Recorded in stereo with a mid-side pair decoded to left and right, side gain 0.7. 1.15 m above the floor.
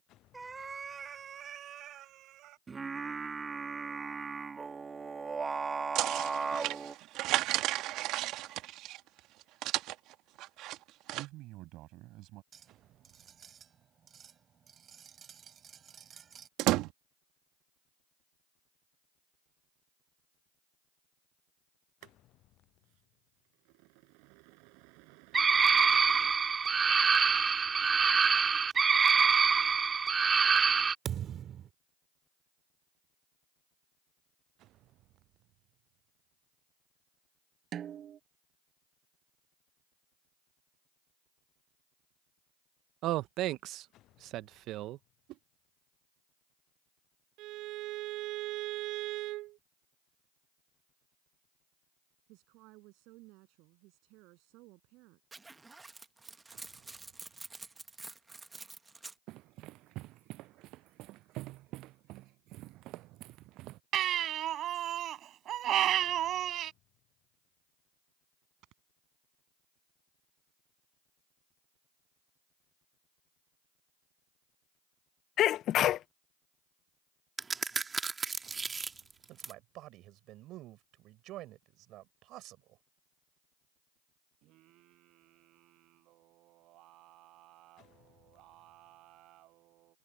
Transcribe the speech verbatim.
Give me your daughter as my... "Oh, thanks," said Phil. His cry was so natural, his terror so apparent. Since my body has been moved, to rejoin it is not possible.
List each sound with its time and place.
0.3 s a cat meowing: 15° right; by 2.6 s 60° right
2.7 s singing: 20° right
6.0 s knocking: 60° right
11.1 s a man speaking: 60° right
12.5 s a clink: 35° right
16.6 s a door slam: 60° right
22.0 s boiling: 70° right
25.3 s a scream: 25° right
31.1 s a thud: 40° right
37.7 s a snare drum: 40° right
43.0 s a man speaking: 55° right
45.3 s a whoosh: 65° right
47.4 s a violin: 60° right
52.3 s a woman speaking: 65° right
55.3 s a zipper: 15° right
59.3 s running footsteps: 60° right
63.9 s a baby crying: 45° right
68.6 s snoring: 55° right
75.4 s a sneeze: 50° left
77.4 s a crack: 20° right
79.3 s a man speaking: 55° right
84.4 s singing: 55° right